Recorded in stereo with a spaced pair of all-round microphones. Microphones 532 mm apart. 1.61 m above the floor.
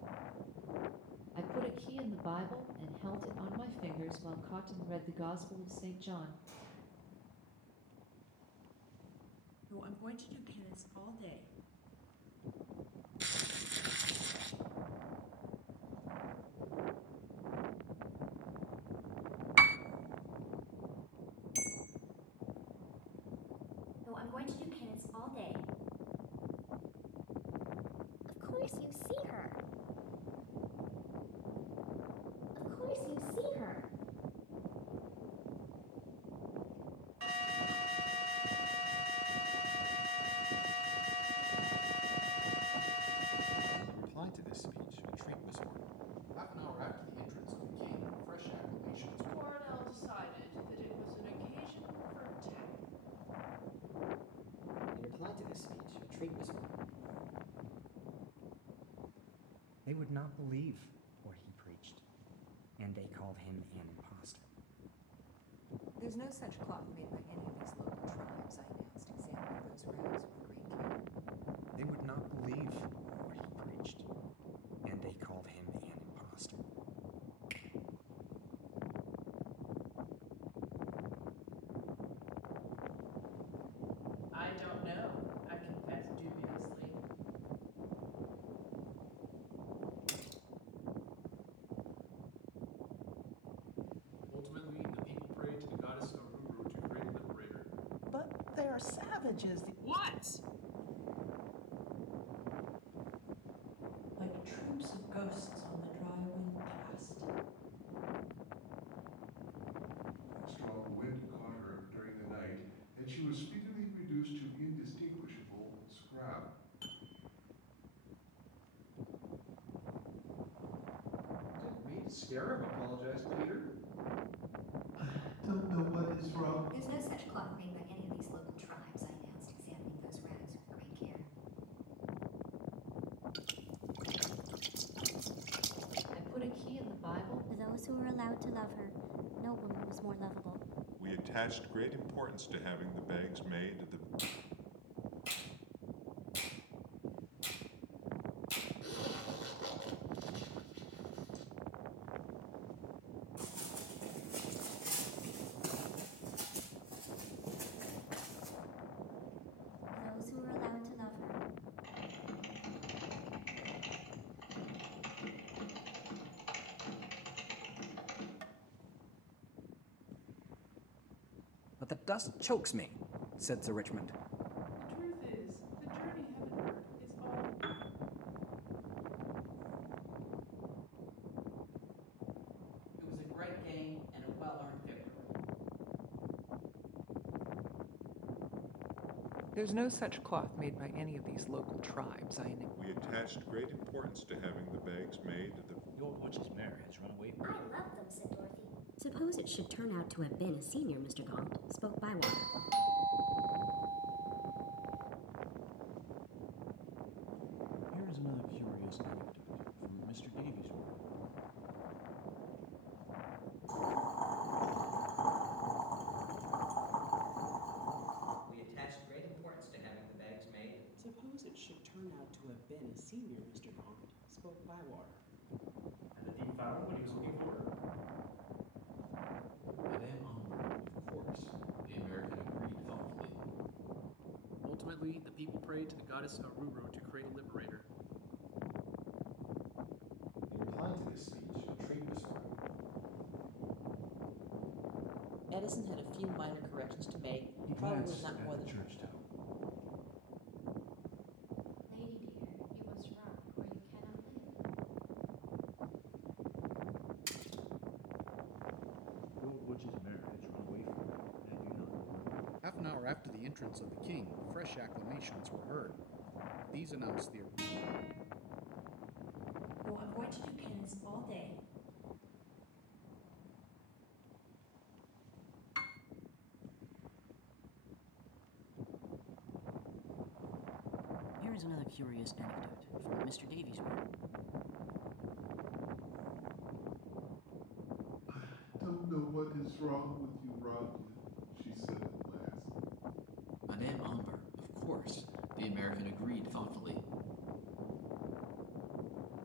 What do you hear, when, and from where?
1.4 s a woman speaking: 10° right (ahead or behind), 1.4 m
6.5 s a gunshot: 5° left (ahead or behind), 8.5 m
9.7 s a woman speaking: 25° left (ahead or behind), 1.9 m
13.2 s crumpling: 20° right (ahead or behind), 0.8 m
19.6 s a piano: 45° right (ahead or behind), 0.5 m
21.6 s a bell: 40° right (ahead or behind), 1.9 m
24.1 s a woman speaking: 5° left (ahead or behind), 6 m
28.3 s a woman speaking: 80° left, 0.7 m
32.5 s a woman speaking: 10° left (ahead or behind), 2 m
37.2 s an alarm: 30° right (ahead or behind), 4.5 m
43.9 s a man speaking: 55° left (ahead or behind), 1.2 m
46.4 s a man speaking: 10° right (ahead or behind), 9.5 m
49.3 s a woman speaking: 55° left (ahead or behind), 6.5 m
55.0 s a man speaking: 15° left (ahead or behind), 4 m
59.9 s a man speaking: 65° right (ahead or behind), 0.7 m
66.0 s a woman speaking: 5° left (ahead or behind), 1.8 m
71.8 s a man speaking: 80° right, 1.0 m
77.5 s a finger snap: 35° right (ahead or behind), 4 m
84.3 s a woman speaking: 55° left (ahead or behind), 7.5 m
90.1 s a splash: 45° left (ahead or behind), 1.7 m
94.3 s a man speaking: 35° left (ahead or behind), 5 m
98.1 s a woman speaking: 60° left (ahead or behind), 1.1 m
99.8 s a woman speaking: 30° left (ahead or behind), 0.8 m
104.2 s a woman speaking: 50° left (ahead or behind), 6.5 m
110.4 s a man speaking: 60° left (ahead or behind), 4 m
116.8 s dishes clattering: 45° left (ahead or behind), 8 m
121.5 s a man speaking: 5° right (ahead or behind), 9.5 m
125.0 s a man speaking: 40° left (ahead or behind), 9.5 m
126.7 s a woman speaking: 30° left (ahead or behind), 7.5 m
133.3 s a splash: 65° right (ahead or behind), 0.7 m
136.1 s a woman speaking: centre (ahead or behind), 7 m
137.5 s a woman speaking: 45° right (ahead or behind), 0.6 m
141.0 s a man speaking: 55° right (ahead or behind), 1.2 m
144.2 s a finger snap: 85° left, 6 m
148.8 s a zipper: 25° left (ahead or behind), 2.5 m
153.4 s running footsteps: 30° right (ahead or behind), 8 m; by 158.6 s centre (ahead or behind), 6 m
159.9 s a woman speaking: 40° left (ahead or behind), 3.5 m
161.8 s typing on a keyboard: 40° left (ahead or behind), 2.5 m
168.4 s tapping: 80° right, 1.5 m
171.8 s a man speaking: 5° left (ahead or behind), 0.5 m
174.8 s a woman speaking: 45° left (ahead or behind), 4 m
177.6 s a piano: 20° right (ahead or behind), 1.3 m
183.0 s a woman speaking: 75° left (ahead or behind), 5 m
189.6 s a woman speaking: 5° right (ahead or behind), 0.6 m
192.8 s a man speaking: 25° right (ahead or behind), 1.3 m
196.0 s a man speaking: 60° right (ahead or behind), 1.2 m
197.4 s a woman speaking: 25° left (ahead or behind), 5 m
199.0 s a woman speaking: 30° left (ahead or behind), 0.8 m
202.2 s a doorbell: 70° right (ahead or behind), 1.0 m
207.9 s a man speaking: 60° left (ahead or behind), 0.6 m
213.7 s boiling: 10° left (ahead or behind), 3.5 m
218.5 s a man speaking: 25° left (ahead or behind), 8 m
221.0 s a woman speaking: 10° right (ahead or behind), 2.5 m
226.2 s a man speaking: 50° left (ahead or behind), 5 m
229.9 s a man speaking: 5° left (ahead or behind), 6.5 m
234.7 s a man speaking: 30° right (ahead or behind), 1.2 m
240.5 s a man speaking: 85° left, 2.5 m
245.5 s a woman speaking: 10° right (ahead or behind), 2 m
247.7 s a man speaking: 60° left (ahead or behind), 1.0 m
251.9 s a woman speaking: 60° left (ahead or behind), 6 m
257.3 s a splash: 50° right (ahead or behind), 3 m
259.4 s a man speaking: 35° left (ahead or behind), 0.7 m
262.6 s a man speaking: 20° right (ahead or behind), 0.5 m
267.6 s a guitar: 25° right (ahead or behind), 8.5 m
269.9 s a woman speaking: 15° left (ahead or behind), 6.5 m
275.8 s a piano: 30° left (ahead or behind), 0.8 m
281.4 s a man speaking: 50° left (ahead or behind), 0.6 m
288.3 s a man speaking: 30° left (ahead or behind), 3 m
293.7 s a man speaking: 40° left (ahead or behind), 2 m